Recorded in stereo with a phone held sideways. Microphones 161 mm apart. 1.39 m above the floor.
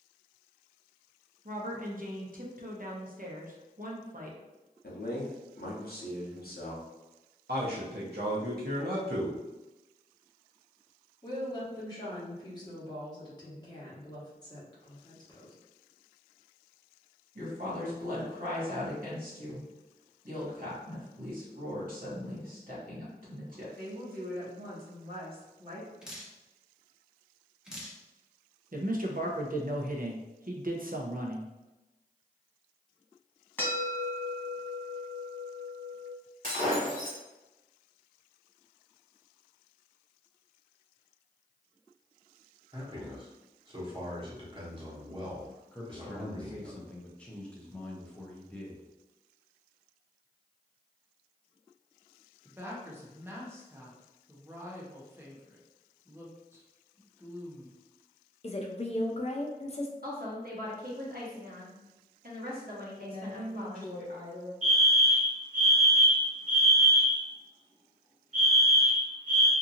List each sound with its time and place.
1.4 s a woman speaking: 60° right (ahead or behind), 0.7 m
4.8 s a man speaking: 75° left (ahead or behind), 0.9 m
7.5 s a man speaking: 80° right, 0.7 m
11.2 s a woman speaking: 25° left (ahead or behind), 1.2 m
17.4 s a woman speaking: 65° right (ahead or behind), 1.6 m
23.8 s a woman speaking: 65° right (ahead or behind), 1.6 m
26.0 s dripping: 5° right (ahead or behind), 0.7 m
28.7 s a man speaking: 60° right (ahead or behind), 0.6 m
33.6 s a bell: 10° left (ahead or behind), 1.4 m
36.4 s breaking glass: 60° right (ahead or behind), 1.6 m
42.7 s a man speaking: 30° right (ahead or behind), 1.0 m
45.7 s a man speaking: 5° left (ahead or behind), 0.7 m
52.5 s a woman speaking: 15° right (ahead or behind), 0.8 m
58.4 s a woman speaking: 40° left (ahead or behind), 0.5 m
60.0 s a woman speaking: 65° right (ahead or behind), 1.0 m
63.0 s a woman speaking: 60° right (ahead or behind), 1.6 m
64.6 s a fire alarm: 40° right (ahead or behind), 1.4 m